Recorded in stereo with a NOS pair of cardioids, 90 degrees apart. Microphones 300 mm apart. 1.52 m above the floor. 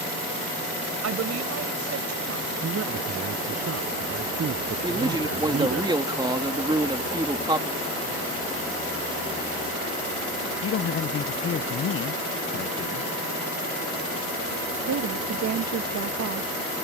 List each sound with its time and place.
1.0 s a woman speaking: 55° right
2.6 s a man speaking: 50° right
4.8 s a man speaking: 15° right
10.6 s a man speaking: 45° left
14.9 s a woman speaking: 60° right